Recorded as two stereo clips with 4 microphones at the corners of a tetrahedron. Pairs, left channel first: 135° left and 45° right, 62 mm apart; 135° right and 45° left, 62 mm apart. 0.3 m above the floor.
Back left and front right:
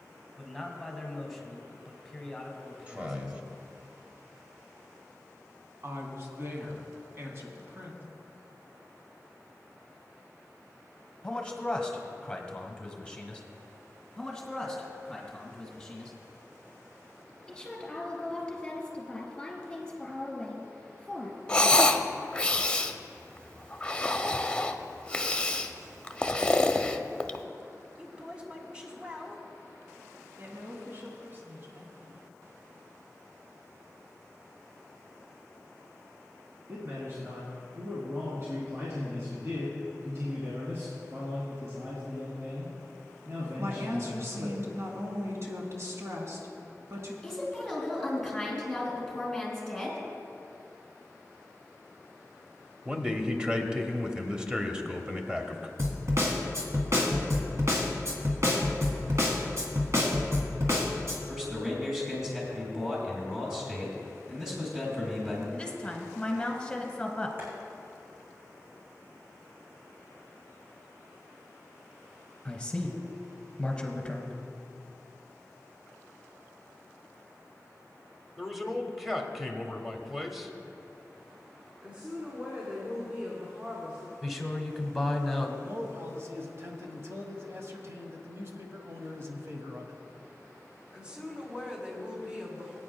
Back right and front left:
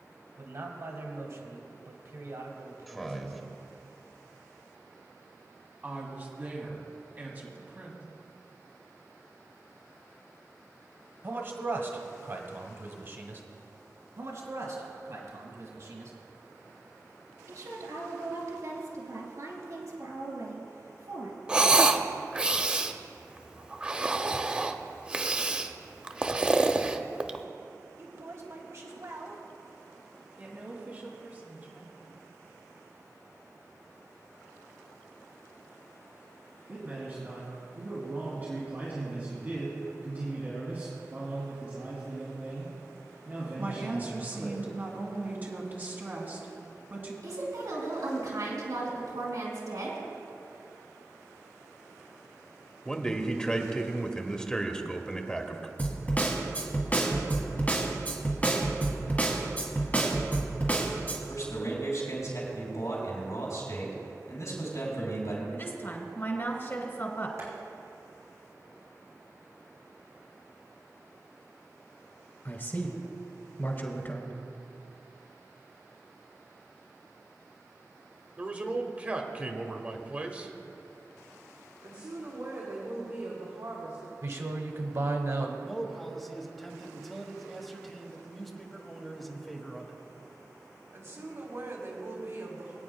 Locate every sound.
0.4 s a man speaking: 45° left, 1.7 m
2.9 s a man speaking: 45° right, 1.1 m
5.8 s a woman speaking: 10° right, 2 m
11.2 s a man speaking: 65° left, 1.3 m
14.2 s a man speaking: 55° left, 2.5 m
17.5 s a woman speaking: 60° left, 2.5 m
21.5 s breathing: 90° left, 0.5 m
28.0 s a woman speaking: 25° left, 1.8 m
30.4 s a woman speaking: 5° right, 2.5 m
36.7 s a man speaking: 10° right, 2.5 m
43.6 s a woman speaking: 10° right, 2.5 m
47.2 s a woman speaking: 45° left, 3 m
52.9 s a man speaking: 85° right, 0.9 m
55.8 s a snare drum: 75° right, 1.9 m
61.3 s a man speaking: 125° right, 3 m
65.5 s a woman speaking: 160° right, 1.5 m
67.4 s tapping: 10° left, 4 m
72.5 s a man speaking: 160° right, 1.5 m
78.4 s a man speaking: 40° left, 0.9 m
81.8 s a woman speaking: 20° left, 2.5 m
84.2 s a man speaking: 45° left, 1.3 m
85.6 s a man speaking: 45° right, 1.4 m
90.9 s a woman speaking: 25° left, 1.9 m